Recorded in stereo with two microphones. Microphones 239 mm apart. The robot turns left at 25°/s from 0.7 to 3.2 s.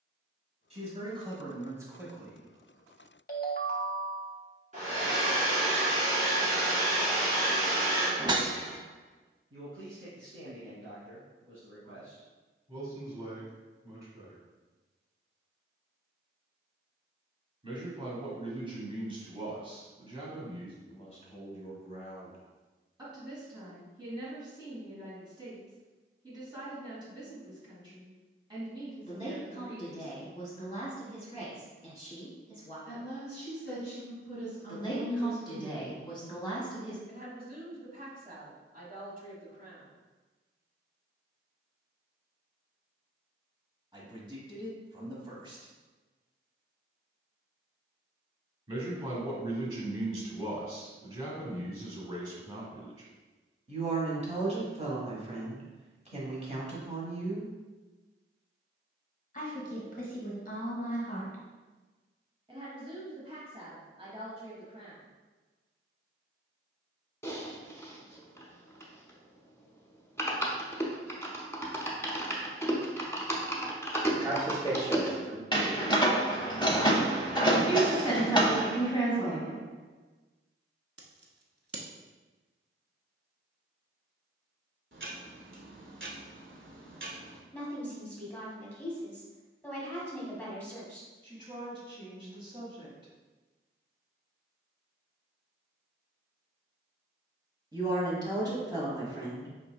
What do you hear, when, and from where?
0.7 s a man speaking: 130° right, 1.2 m; by 2.5 s 175° right, 1.2 m
3.3 s a ringtone: 40° left (ahead or behind), 0.6 m
4.7 s a hair dryer: 35° right (ahead or behind), 2.0 m
8.2 s a whoosh: 20° right (ahead or behind), 0.5 m
9.5 s a man speaking: 60° right (ahead or behind), 1.9 m
12.7 s a man speaking: 15° right (ahead or behind), 1.3 m
17.6 s a man speaking: 20° right (ahead or behind), 1.6 m
20.8 s a man speaking: 25° left (ahead or behind), 1.2 m
23.0 s a woman speaking: 20° right (ahead or behind), 1.9 m
29.1 s a woman speaking: 25° left (ahead or behind), 1.6 m
32.9 s a woman speaking: 50° right (ahead or behind), 1.9 m
34.7 s a woman speaking: 20° left (ahead or behind), 1.4 m
37.1 s a woman speaking: 35° right (ahead or behind), 1.2 m
43.9 s a man speaking: 20° right (ahead or behind), 1.0 m
48.7 s a man speaking: 15° right (ahead or behind), 1.3 m
53.7 s a woman speaking: 25° right (ahead or behind), 1.2 m
59.3 s a woman speaking: 35° left (ahead or behind), 1.1 m
62.5 s a woman speaking: 20° right (ahead or behind), 1.0 m
67.2 s typing on a keyboard: 10° left (ahead or behind), 0.7 m
74.1 s a man speaking: 15° right (ahead or behind), 1.4 m
75.5 s a door slam: 20° left (ahead or behind), 0.7 m
77.7 s a woman speaking: 20° left (ahead or behind), 1.4 m
81.0 s scissors: 70° right (ahead or behind), 0.7 m
84.9 s ticking: 55° right (ahead or behind), 0.8 m
87.5 s a woman speaking: 5° left (ahead or behind), 1.4 m
91.2 s a woman speaking: 20° right (ahead or behind), 1.3 m
97.7 s a woman speaking: 15° right (ahead or behind), 1.0 m